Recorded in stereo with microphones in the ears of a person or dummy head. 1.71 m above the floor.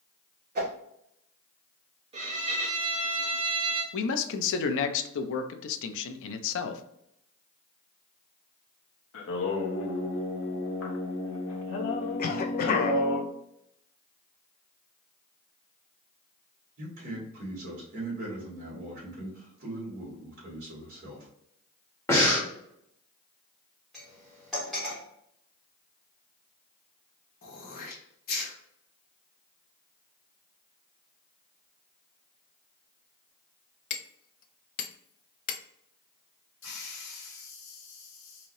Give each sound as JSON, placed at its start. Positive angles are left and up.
{"t": 0.6, "sound": "a whoosh", "side_deg": -45, "distance_m": 1.5}
{"t": 2.1, "sound": "a violin", "side_deg": -30, "distance_m": 1.0}
{"t": 3.9, "sound": "a man speaking", "side_deg": 70, "distance_m": 0.6}
{"t": 9.1, "sound": "singing", "side_deg": 60, "distance_m": 0.9}
{"t": 12.2, "sound": "a cough", "side_deg": 50, "distance_m": 0.6}
{"t": 16.8, "sound": "a man speaking", "side_deg": -45, "distance_m": 2.0}
{"t": 22.1, "sound": "breathing", "side_deg": 15, "distance_m": 1.1}
{"t": 23.9, "sound": "cutlery clinking", "side_deg": 0, "distance_m": 1.6}
{"t": 27.4, "sound": "throat clearing", "side_deg": 45, "distance_m": 1.1}
{"t": 33.9, "sound": "hammering", "side_deg": 45, "distance_m": 0.6}
{"t": 36.6, "sound": "a hiss", "side_deg": 55, "distance_m": 1.8}